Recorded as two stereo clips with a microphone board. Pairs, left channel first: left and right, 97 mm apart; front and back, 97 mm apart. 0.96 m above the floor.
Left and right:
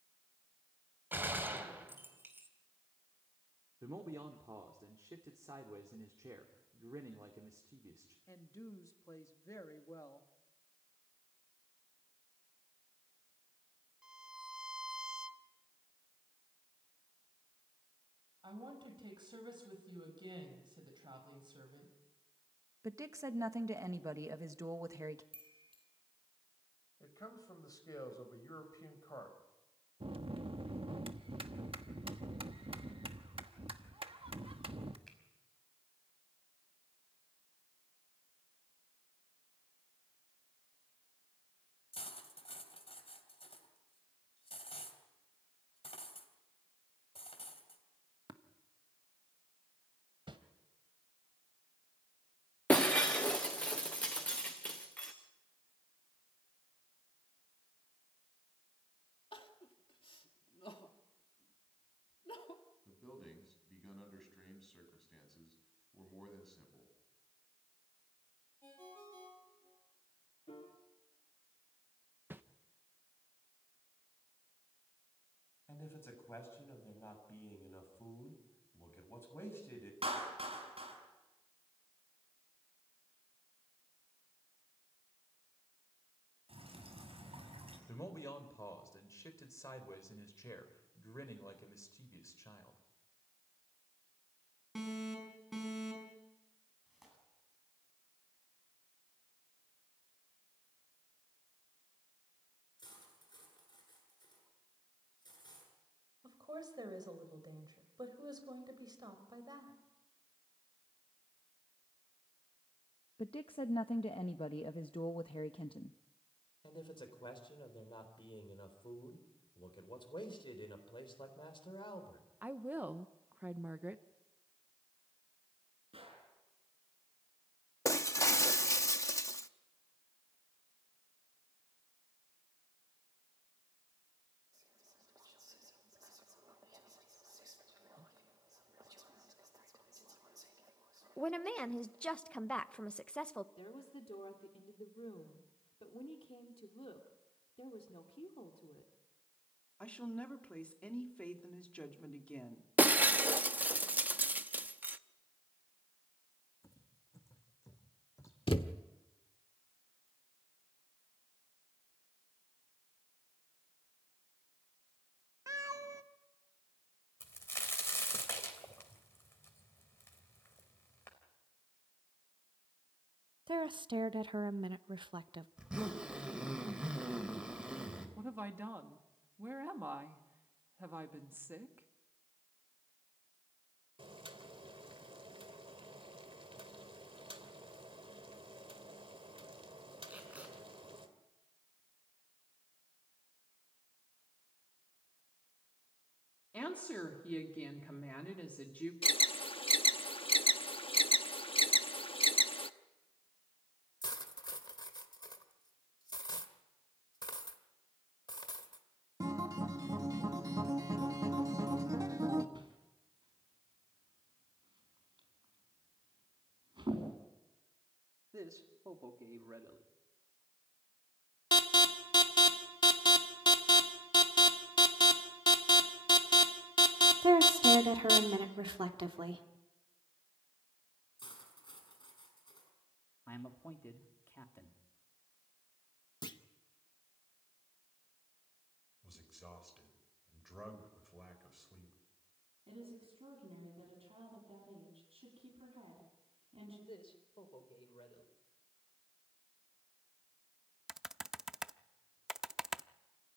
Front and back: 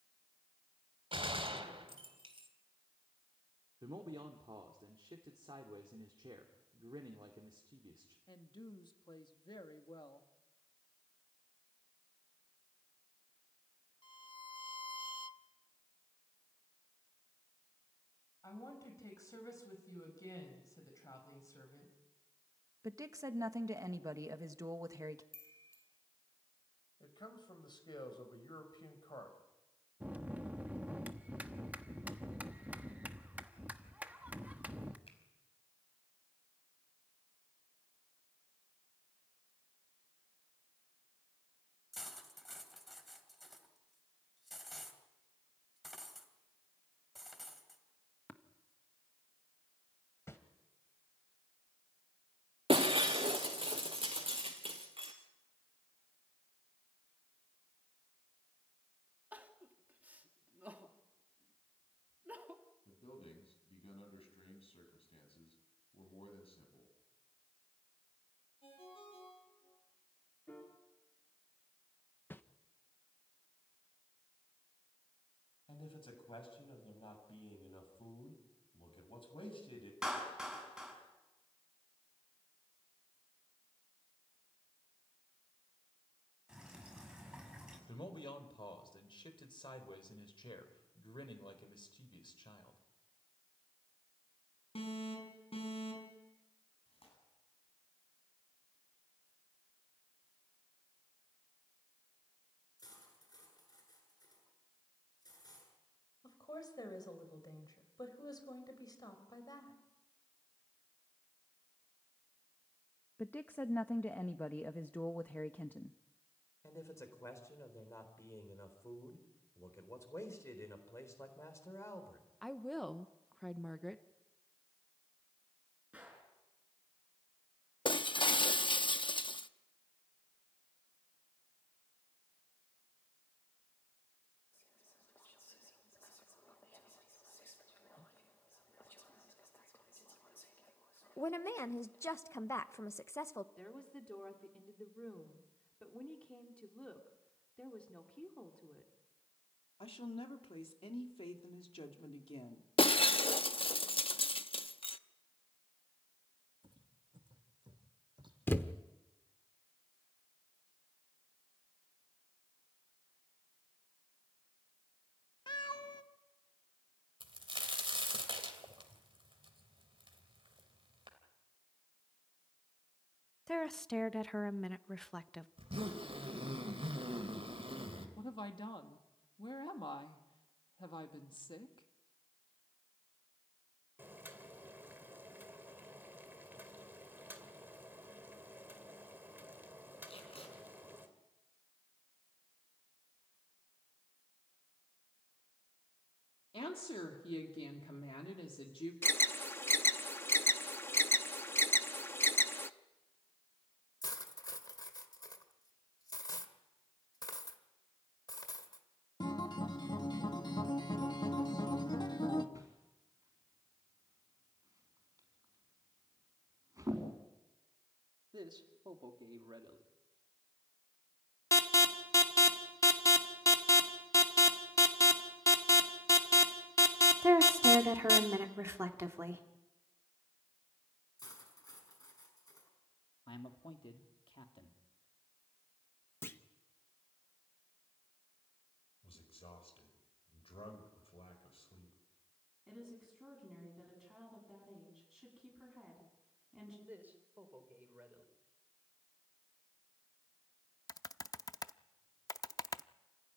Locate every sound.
1.1 s a gunshot: 160° right, 3 m
3.8 s a man speaking: 140° right, 2 m
8.3 s a woman speaking: 35° left, 1.6 m
14.0 s a violin: 10° right, 0.9 m
18.4 s a woman speaking: 55° right, 4.5 m
22.8 s a woman speaking: 135° right, 1.3 m
25.3 s a chime: 60° right, 3.5 m
27.0 s a man speaking: 40° left, 4 m
30.0 s a bell: 105° right, 1.2 m
35.1 s a finger snap: 5° left, 5 m
41.9 s cutlery clinking: 90° left, 3 m
48.3 s tapping: 65° right, 1.4 m
50.3 s a whoosh: 60° right, 2 m
52.7 s breaking glass: 165° left, 3.5 m
59.3 s crying: 110° left, 2 m
62.9 s a man speaking: 5° left, 6 m
68.6 s a ringtone: 20° left, 10 m
70.5 s a piano: 70° left, 5 m
72.3 s a whoosh: 45° right, 0.9 m
75.7 s a man speaking: 25° left, 6.5 m
80.0 s a clap: 95° right, 7.5 m
86.5 s dripping: 100° right, 8 m
87.9 s a man speaking: 35° left, 4 m
94.8 s an alarm: 5° right, 5.5 m
96.9 s tearing paper: 5° right, 10 m
102.8 s cutlery clinking: 45° left, 9.5 m
106.2 s a woman speaking: 45° right, 4.5 m
113.2 s a woman speaking: 70° left, 0.7 m
116.6 s a man speaking: 60° left, 4 m
122.4 s a woman speaking: 85° right, 0.8 m
125.9 s a gunshot: 105° right, 6 m
127.8 s breaking glass: 30° left, 0.7 m
134.5 s whispering: 60° right, 1.0 m
141.2 s a woman speaking: 20° left, 0.9 m
143.6 s a woman speaking: 80° left, 2 m
149.8 s a woman speaking: 15° left, 2 m
152.8 s breaking glass: 20° right, 0.7 m
156.6 s footsteps: 145° left, 5.5 m
158.5 s a thud: 70° left, 1.2 m
165.5 s a cat meowing: 35° right, 1.1 m
167.2 s a crack: 155° left, 3.5 m
173.5 s a woman speaking: 85° right, 0.7 m
175.6 s a zipper: 170° right, 3.5 m
178.2 s a woman speaking: 25° right, 1.9 m
184.0 s boiling: 110° right, 2.5 m
190.1 s tape being pulled: 15° right, 5.5 m
196.5 s a woman speaking: 15° left, 2.5 m
199.0 s an alarm: 65° left, 0.8 m
204.0 s cutlery clinking: 45° left, 1.8 m
209.2 s a guitar: 40° right, 1.4 m
212.6 s a whoosh: 125° right, 4.5 m
218.3 s a man speaking: 145° right, 2.5 m
221.5 s an alarm: 55° left, 2.5 m
227.2 s a woman speaking: 120° right, 1.8 m
231.2 s cutlery clinking: 50° left, 6 m
233.3 s a man speaking: 25° left, 2 m
236.2 s a clunk: 60° left, 1.1 m
239.0 s a man speaking: 5° right, 5.5 m
242.7 s a woman speaking: 95° right, 9 m
246.9 s a man speaking: 110° left, 4.5 m
250.9 s typing on a keyboard: 10° right, 0.5 m